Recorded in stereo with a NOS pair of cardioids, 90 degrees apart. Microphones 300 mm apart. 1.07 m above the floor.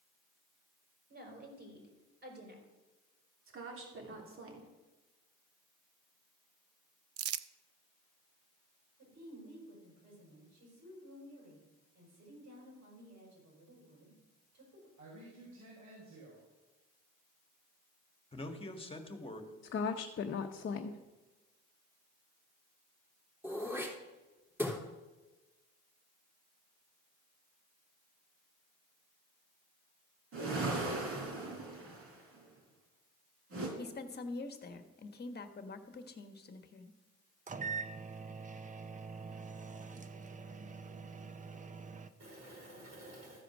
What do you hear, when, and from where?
1.1 s a woman speaking: 35° right, 4 m
3.5 s a woman speaking: 45° right, 3 m
7.2 s crumpling: 55° right, 0.6 m
9.0 s a woman speaking: 70° right, 6.5 m
15.0 s a woman speaking: 65° right, 5 m
18.3 s a man speaking: 20° left, 1.8 m
19.6 s a woman speaking: 45° left, 0.9 m
23.4 s throat clearing: 10° right, 3 m
30.3 s a whoosh: 50° right, 3.5 m
33.8 s a woman speaking: 35° left, 1.3 m
37.5 s a microwave: 25° right, 0.7 m
42.2 s boiling: 70° right, 6.5 m